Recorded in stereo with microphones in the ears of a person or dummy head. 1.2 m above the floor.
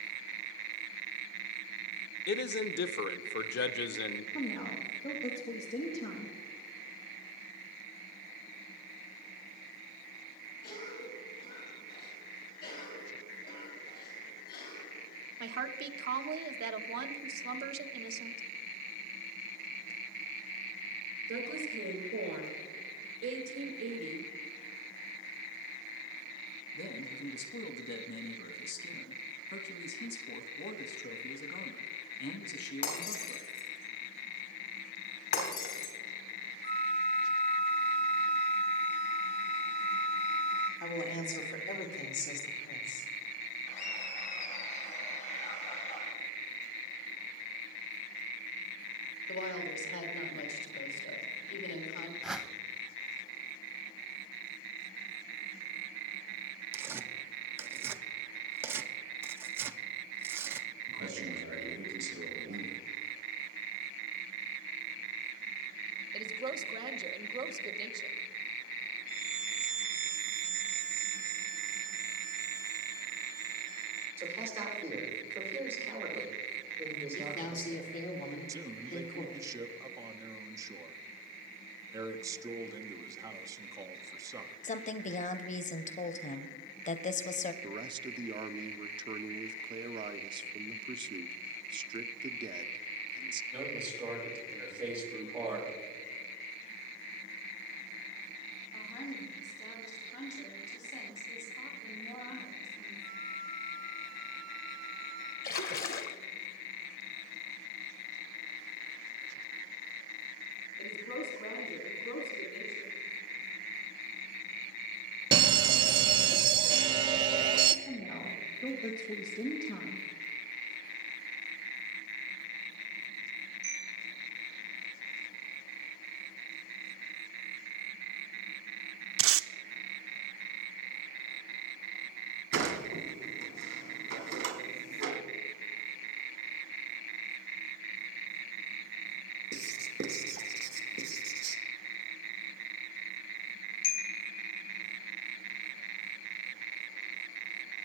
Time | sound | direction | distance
2.3 | a man speaking | 60° left (ahead or behind) | 0.6 m
4.3 | a woman speaking | 35° left (ahead or behind) | 1.7 m
10.6 | a cough | 60° left (ahead or behind) | 5.5 m
15.4 | a woman speaking | 60° right (ahead or behind) | 1.1 m
21.3 | a woman speaking | 80° right | 4.5 m
26.7 | a man speaking | 60° left (ahead or behind) | 1.3 m
32.8 | breaking glass | 75° left (ahead or behind) | 3 m
36.6 | a flute | 30° left (ahead or behind) | 0.8 m
40.8 | a woman speaking | 65° left (ahead or behind) | 3 m
43.7 | laughter | 45° left (ahead or behind) | 4.5 m
49.3 | a woman speaking | 85° left | 2.5 m
52.2 | a whoosh | centre (ahead or behind) | 0.6 m
56.7 | tearing paper | 20° right (ahead or behind) | 0.6 m
60.9 | a man speaking | 65° right (ahead or behind) | 4.5 m
66.1 | a woman speaking | 30° right (ahead or behind) | 1.1 m
69.1 | a violin | 50° right (ahead or behind) | 3.5 m
74.2 | a man speaking | 15° right (ahead or behind) | 6.5 m
77.1 | a man speaking | 50° left (ahead or behind) | 2.5 m
78.5 | a man speaking | 25° right (ahead or behind) | 0.9 m
84.6 | a woman speaking | 30° left (ahead or behind) | 0.7 m
87.6 | a man speaking | 35° right (ahead or behind) | 0.6 m
93.5 | a man speaking | 10° right (ahead or behind) | 4.5 m
98.7 | a woman speaking | 40° left (ahead or behind) | 6 m
103.0 | a flute | 80° right | 2.5 m
105.4 | a splash | 50° left (ahead or behind) | 0.8 m
110.8 | a woman speaking | 70° left (ahead or behind) | 2 m
115.3 | an alarm | 30° right (ahead or behind) | 0.8 m
117.8 | a woman speaking | 20° left (ahead or behind) | 1.3 m
123.6 | a chime | 20° right (ahead or behind) | 4.5 m
129.2 | tape being pulled | 80° right | 0.5 m
132.5 | a sliding door | 75° right (ahead or behind) | 2.0 m
139.5 | writing | 65° right (ahead or behind) | 1.2 m
143.8 | a chime | 45° left (ahead or behind) | 1.4 m